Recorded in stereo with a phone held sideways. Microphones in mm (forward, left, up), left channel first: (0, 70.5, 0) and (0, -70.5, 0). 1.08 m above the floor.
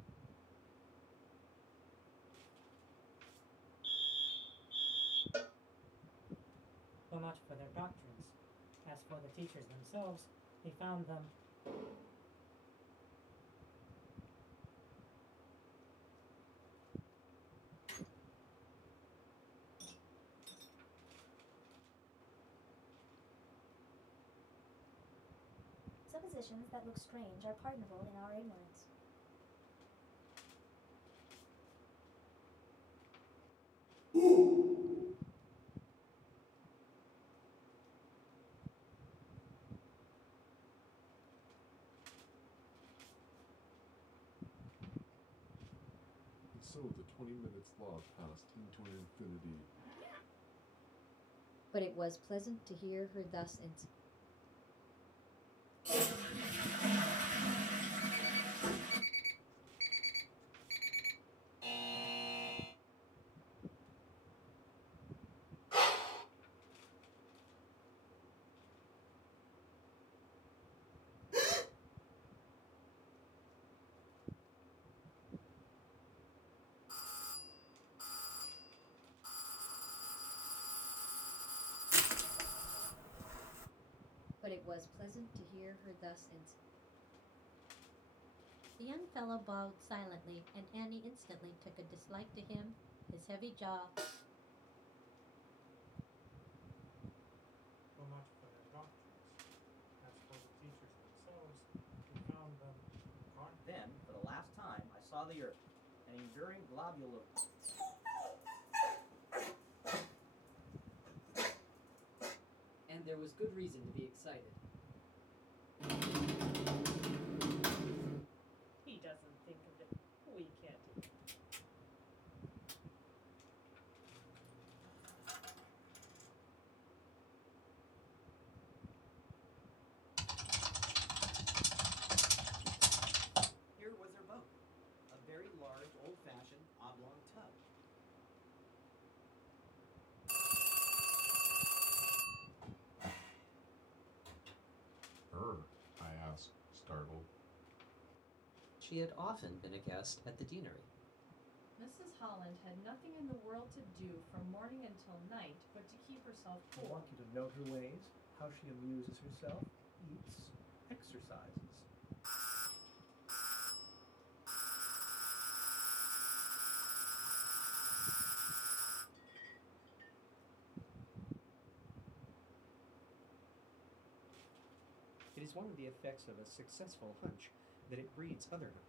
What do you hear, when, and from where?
3.8 s a fire alarm: 10° left (ahead or behind), 1.0 m
5.3 s a cowbell: 15° right (ahead or behind), 0.6 m
7.1 s a man speaking: 55° right (ahead or behind), 0.9 m
11.7 s an explosion: 80° right, 0.7 m
17.9 s a squeak: 50° left (ahead or behind), 0.7 m
19.8 s a rattle: 60° right (ahead or behind), 1.5 m
26.1 s a woman speaking: 30° right (ahead or behind), 1.1 m
34.1 s a shout: 55° right (ahead or behind), 1.2 m
46.5 s a man speaking: 40° left (ahead or behind), 0.6 m
49.7 s a zipper: 35° right (ahead or behind), 1.5 m
51.7 s a woman speaking: 30° left (ahead or behind), 0.5 m
55.9 s a toilet flushing: 70° right (ahead or behind), 0.7 m
58.0 s an alarm clock: 60° right (ahead or behind), 0.8 m
61.6 s a buzzer: 20° right (ahead or behind), 0.9 m
65.7 s breathing: 40° left (ahead or behind), 0.8 m
71.3 s a gasp: 75° right (ahead or behind), 1.2 m
76.9 s a doorbell: 35° right (ahead or behind), 1.7 m
81.9 s crushing: 20° right (ahead or behind), 0.6 m
84.4 s a woman speaking: 30° right (ahead or behind), 1.0 m
88.8 s a woman speaking: 30° right (ahead or behind), 0.6 m
94.0 s a snare drum: 5° right (ahead or behind), 0.9 m
98.0 s a man speaking: 60° right (ahead or behind), 1.1 m
103.7 s a man speaking: 25° left (ahead or behind), 0.8 m
107.4 s a dog barking: 20° left (ahead or behind), 0.8 m
112.9 s a man speaking: 50° right (ahead or behind), 1.1 m
115.8 s typing on a keyboard: 10° right (ahead or behind), 0.6 m
118.9 s a woman speaking: 55° right (ahead or behind), 0.9 m
121.0 s tearing paper: 75° right (ahead or behind), 1.1 m
124.1 s a dropped coin: 45° right (ahead or behind), 1.5 m
130.2 s typing on a keyboard: 30° right (ahead or behind), 0.9 m
133.8 s a man speaking: 15° right (ahead or behind), 0.8 m
140.3 s a phone ringing: 15° left (ahead or behind), 0.9 m
142.6 s a cupboard door: 60° right (ahead or behind), 1.5 m
145.3 s a man speaking: 60° right (ahead or behind), 1.5 m
148.8 s a man speaking: 30° left (ahead or behind), 0.6 m
151.8 s a woman speaking: 60° right (ahead or behind), 1.4 m
156.8 s a man speaking: 25° left (ahead or behind), 0.7 m
162.2 s a doorbell: 25° right (ahead or behind), 1.1 m
169.1 s a clink: 55° right (ahead or behind), 1.4 m
175.4 s a man speaking: 70° right (ahead or behind), 0.5 m